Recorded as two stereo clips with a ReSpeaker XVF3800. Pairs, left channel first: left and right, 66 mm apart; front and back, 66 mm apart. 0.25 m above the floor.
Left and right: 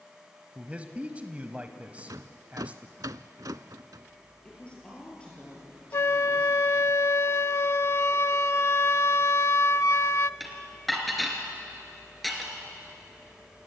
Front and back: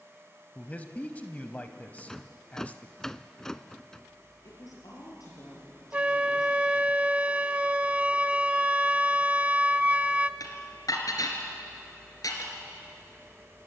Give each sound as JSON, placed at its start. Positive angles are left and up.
{"t": 0.6, "sound": "a man speaking", "azimuth_deg": -40, "distance_m": 1.1}
{"t": 2.0, "sound": "a rattle", "azimuth_deg": -80, "distance_m": 0.5}
{"t": 4.5, "sound": "a woman speaking", "azimuth_deg": 20, "distance_m": 6.0}
{"t": 5.9, "sound": "a flute", "azimuth_deg": 120, "distance_m": 0.5}
{"t": 10.4, "sound": "dishes clattering", "azimuth_deg": 0, "distance_m": 2.5}